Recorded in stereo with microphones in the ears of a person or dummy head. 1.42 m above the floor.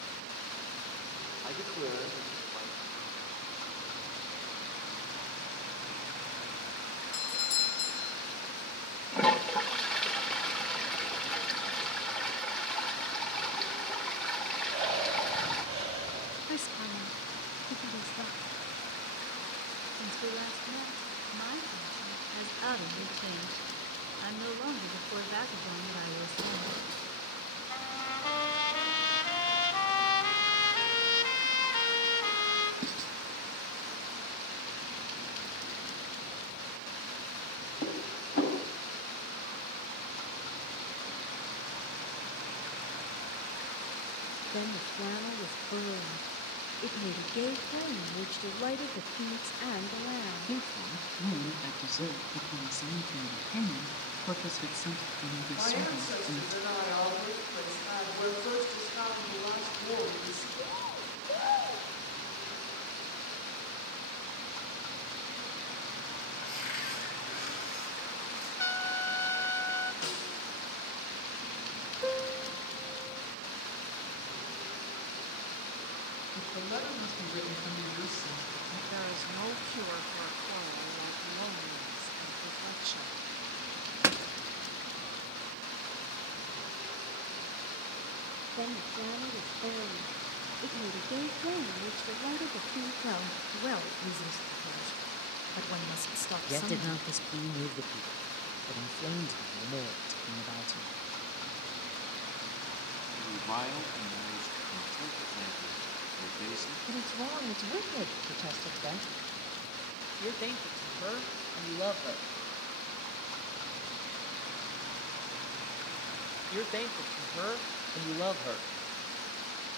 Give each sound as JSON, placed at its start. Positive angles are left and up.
{"t": 1.4, "sound": "a man speaking", "side_deg": -5, "distance_m": 4.0}
{"t": 7.1, "sound": "a doorbell", "side_deg": 60, "distance_m": 0.5}
{"t": 9.1, "sound": "a toilet flushing", "side_deg": 5, "distance_m": 1.8}
{"t": 14.7, "sound": "breathing", "side_deg": -35, "distance_m": 5.0}
{"t": 16.5, "sound": "a woman speaking", "side_deg": 75, "distance_m": 0.5}
{"t": 20.0, "sound": "a woman speaking", "side_deg": -85, "distance_m": 1.1}
{"t": 26.3, "sound": "an explosion", "side_deg": -25, "distance_m": 2.5}
{"t": 27.7, "sound": "a trumpet", "side_deg": 25, "distance_m": 3.5}
{"t": 32.8, "sound": "writing", "side_deg": -45, "distance_m": 1.2}
{"t": 37.8, "sound": "dishes clattering", "side_deg": 75, "distance_m": 6.0}
{"t": 44.5, "sound": "a woman speaking", "side_deg": 50, "distance_m": 1.4}
{"t": 50.5, "sound": "a woman speaking", "side_deg": 15, "distance_m": 3.0}
{"t": 55.5, "sound": "a woman speaking", "side_deg": 60, "distance_m": 8.0}
{"t": 60.6, "sound": "a bird", "side_deg": 75, "distance_m": 2.5}
{"t": 66.4, "sound": "a cupboard door", "side_deg": 55, "distance_m": 5.5}
{"t": 68.6, "sound": "a trumpet", "side_deg": 15, "distance_m": 1.3}
{"t": 70.0, "sound": "a snare drum", "side_deg": 75, "distance_m": 4.0}
{"t": 72.0, "sound": "a piano", "side_deg": -5, "distance_m": 0.6}
{"t": 76.3, "sound": "a woman speaking", "side_deg": 75, "distance_m": 7.5}
{"t": 78.9, "sound": "a woman speaking", "side_deg": -80, "distance_m": 0.7}
{"t": 84.0, "sound": "a door slam", "side_deg": -15, "distance_m": 1.4}
{"t": 88.6, "sound": "a woman speaking", "side_deg": -50, "distance_m": 0.8}
{"t": 93.0, "sound": "a woman speaking", "side_deg": 75, "distance_m": 1.4}
{"t": 96.5, "sound": "a man speaking", "side_deg": 15, "distance_m": 0.7}
{"t": 103.2, "sound": "a man speaking", "side_deg": 20, "distance_m": 3.0}
{"t": 106.9, "sound": "a woman speaking", "side_deg": -20, "distance_m": 1.5}
{"t": 110.2, "sound": "a man speaking", "side_deg": 15, "distance_m": 1.2}
{"t": 116.5, "sound": "a man speaking", "side_deg": 5, "distance_m": 1.0}